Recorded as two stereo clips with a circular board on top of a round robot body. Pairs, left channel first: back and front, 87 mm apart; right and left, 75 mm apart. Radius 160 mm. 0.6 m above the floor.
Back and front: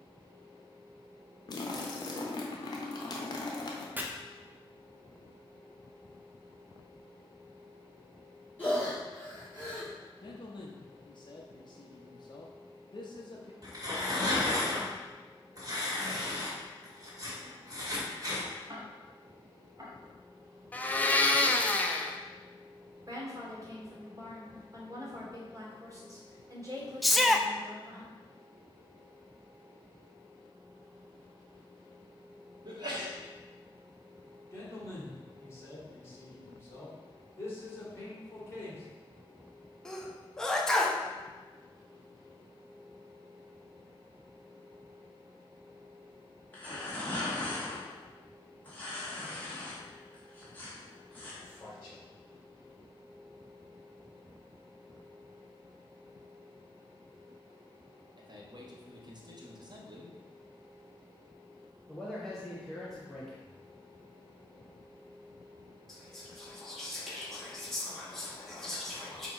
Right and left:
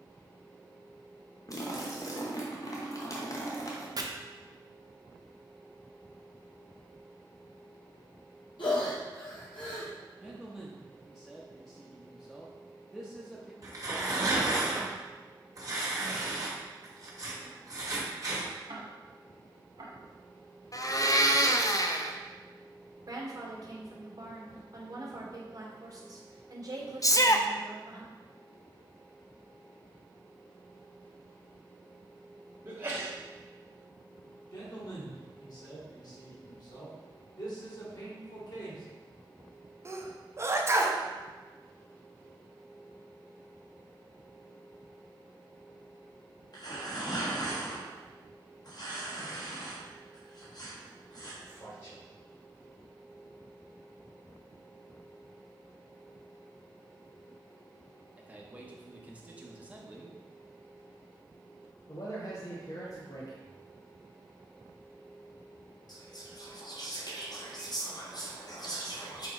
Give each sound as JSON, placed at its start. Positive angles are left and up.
{"t": 1.5, "sound": "a splash", "azimuth_deg": -135, "distance_m": 0.8}
{"t": 4.0, "sound": "chopping", "azimuth_deg": 65, "distance_m": 1.0}
{"t": 8.6, "sound": "breathing", "azimuth_deg": -110, "distance_m": 3.0}
{"t": 10.2, "sound": "a man speaking", "azimuth_deg": 180, "distance_m": 0.9}
{"t": 13.6, "sound": "tearing paper", "azimuth_deg": 45, "distance_m": 2.0}
{"t": 18.7, "sound": "ticking", "azimuth_deg": 50, "distance_m": 1.0}
{"t": 20.7, "sound": "a blender", "azimuth_deg": -110, "distance_m": 0.7}
{"t": 23.1, "sound": "a woman speaking", "azimuth_deg": 50, "distance_m": 1.9}
{"t": 27.0, "sound": "a shout", "azimuth_deg": -90, "distance_m": 0.7}
{"t": 32.6, "sound": "a sneeze", "azimuth_deg": 25, "distance_m": 1.9}
{"t": 34.5, "sound": "a man speaking", "azimuth_deg": -120, "distance_m": 2.5}
{"t": 39.9, "sound": "a sneeze", "azimuth_deg": 100, "distance_m": 1.1}
{"t": 46.5, "sound": "tearing paper", "azimuth_deg": -110, "distance_m": 2.5}
{"t": 51.4, "sound": "a man speaking", "azimuth_deg": -130, "distance_m": 2.5}
{"t": 58.2, "sound": "a man speaking", "azimuth_deg": 20, "distance_m": 1.3}
{"t": 61.9, "sound": "a man speaking", "azimuth_deg": -95, "distance_m": 1.1}
{"t": 65.9, "sound": "whispering", "azimuth_deg": -95, "distance_m": 2.0}